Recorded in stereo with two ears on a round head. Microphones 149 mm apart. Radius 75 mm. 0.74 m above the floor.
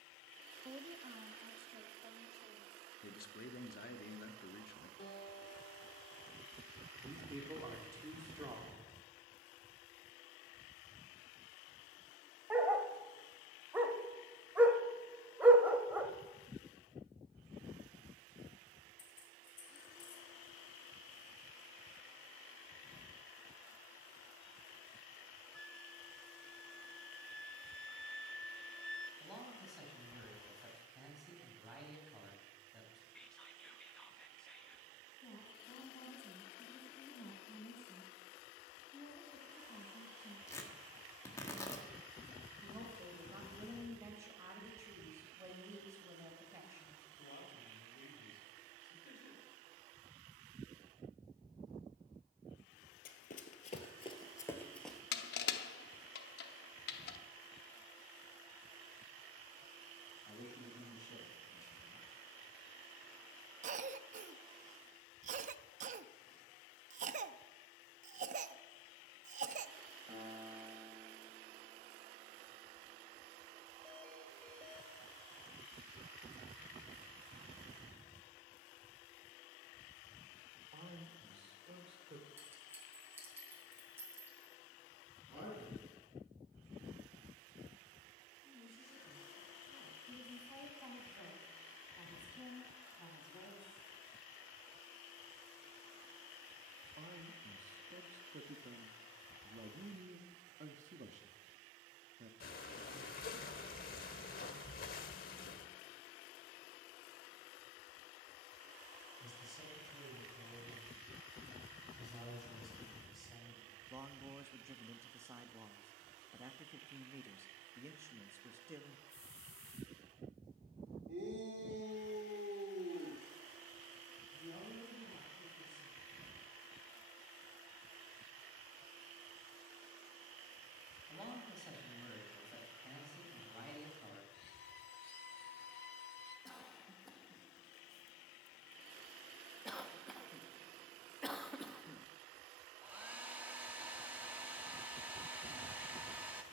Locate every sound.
0.7 s a woman speaking: 20° right (ahead or behind), 0.7 m; by 2.8 s 40° right (ahead or behind), 1.8 m
3.0 s a man speaking: 60° left (ahead or behind), 1.0 m
5.0 s a guitar: 40° left (ahead or behind), 2 m
7.0 s a man speaking: 20° right (ahead or behind), 2 m
12.5 s a dog barking: 10° right (ahead or behind), 1.0 m
19.0 s keys jangling: 60° left (ahead or behind), 3 m
25.5 s a flute: 5° left (ahead or behind), 0.7 m
29.2 s a man speaking: centre (ahead or behind), 4 m
33.1 s whispering: 5° left (ahead or behind), 1.0 m
35.2 s a woman speaking: 20° left (ahead or behind), 5 m
40.5 s tearing paper: 20° left (ahead or behind), 1.6 m
42.6 s a woman speaking: 20° right (ahead or behind), 4.5 m
47.2 s a man speaking: 55° left (ahead or behind), 3.5 m
53.0 s running footsteps: 60° left (ahead or behind), 1.3 m; by 55.0 s centre (ahead or behind), 1.1 m
55.1 s crushing: 65° left (ahead or behind), 0.7 m
60.2 s a man speaking: 20° left (ahead or behind), 6 m
63.6 s a cough: 45° right (ahead or behind), 0.6 m
70.1 s a piano: 30° right (ahead or behind), 2.5 m
73.8 s a doorbell: 5° left (ahead or behind), 1.5 m
80.7 s a man speaking: 40° right (ahead or behind), 2.5 m
82.4 s a clink: 15° right (ahead or behind), 5 m
85.3 s a man speaking: 10° right (ahead or behind), 7.5 m
88.4 s a woman speaking: centre (ahead or behind), 8 m
90.1 s a woman speaking: 5° right (ahead or behind), 4 m
97.0 s a man speaking: 45° right (ahead or behind), 0.9 m
102.4 s breathing: 55° left (ahead or behind), 0.9 m
109.2 s a man speaking: centre (ahead or behind), 5.5 m
113.9 s a man speaking: 15° right (ahead or behind), 0.6 m
119.1 s a hiss: 20° left (ahead or behind), 5.5 m
121.1 s a shout: 70° right (ahead or behind), 2.5 m
124.3 s a woman speaking: 10° left (ahead or behind), 4.5 m
131.1 s a man speaking: 5° left (ahead or behind), 5 m
134.3 s a violin: 65° left (ahead or behind), 1.8 m
136.4 s a cough: centre (ahead or behind), 0.7 m
142.8 s a hair dryer: 10° right (ahead or behind), 0.9 m